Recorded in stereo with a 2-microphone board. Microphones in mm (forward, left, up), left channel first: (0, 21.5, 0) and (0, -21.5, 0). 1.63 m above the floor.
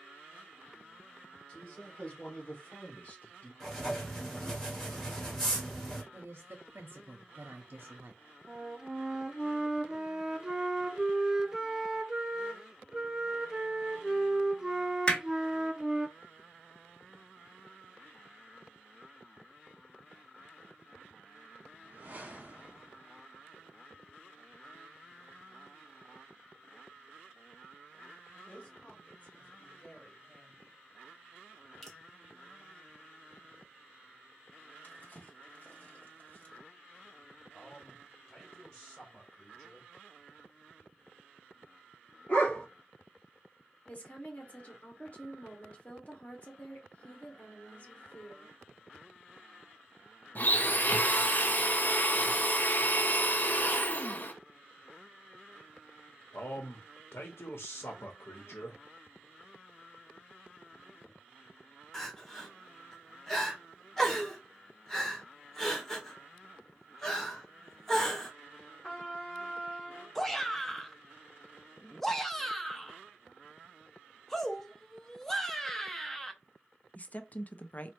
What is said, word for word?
Giza has one of the finest. It is the principle that I dislike. His coming at such an opportune moment filled the hearts of their heathen enemies with fear. Tom, take your supper, creature. Stepped into the bright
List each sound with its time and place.
1.5 s a man speaking: 25° left (ahead or behind), 2.5 m; by 3.5 s 40° left (ahead or behind), 1.4 m
3.6 s writing: 10° left (ahead or behind), 1.8 m
6.1 s a woman speaking: 50° right (ahead or behind), 0.7 m
8.5 s a flute: 10° right (ahead or behind), 0.6 m
15.1 s hammering: 25° left (ahead or behind), 1.3 m
21.8 s a whoosh: 35° right (ahead or behind), 1.1 m
28.5 s a woman speaking: 30° left (ahead or behind), 3 m
31.8 s dripping: 10° left (ahead or behind), 2 m
34.8 s a drawer: 40° left (ahead or behind), 1.6 m
37.5 s a man speaking: 15° left (ahead or behind), 2.5 m
42.3 s a dog barking: 30° left (ahead or behind), 1.4 m
43.9 s a woman speaking: 30° left (ahead or behind), 1.8 m
50.4 s a blender: 45° left (ahead or behind), 0.6 m
56.3 s a man speaking: 65° left (ahead or behind), 1.0 m
61.9 s crying: 10° left (ahead or behind), 1.3 m
68.8 s a trumpet: 10° left (ahead or behind), 2.5 m
70.2 s a shout: 10° left (ahead or behind), 0.6 m
77.0 s a woman speaking: 40° left (ahead or behind), 0.5 m